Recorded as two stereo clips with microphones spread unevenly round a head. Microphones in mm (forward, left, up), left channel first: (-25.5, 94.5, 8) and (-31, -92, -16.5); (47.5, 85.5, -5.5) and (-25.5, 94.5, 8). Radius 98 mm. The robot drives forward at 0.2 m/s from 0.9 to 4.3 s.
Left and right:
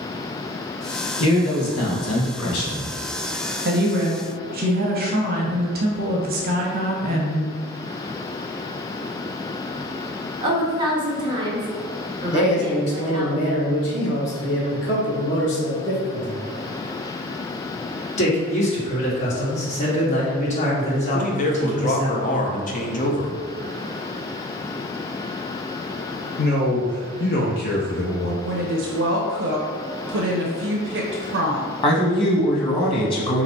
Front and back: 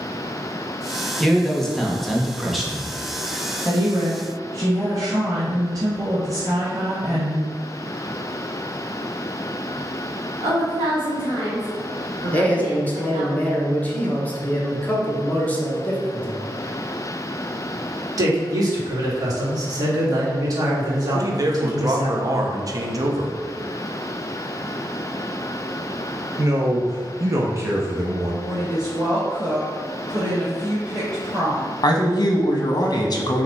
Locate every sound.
1.2 s a man speaking: 75° left, 1.4 m; by 2.9 s 90° left, 1.4 m
3.6 s a woman speaking: 115° right, 1.1 m; by 7.5 s 120° right, 1.2 m
10.4 s a woman speaking: 155° right, 1.5 m
12.3 s a man speaking: 55° left, 1.4 m
18.2 s a man speaking: 140° left, 1.8 m
21.1 s a man speaking: 135° left, 0.8 m
26.4 s a man speaking: 120° left, 0.7 m
28.4 s a woman speaking: 115° right, 0.7 m
31.8 s a man speaking: 20° left, 1.0 m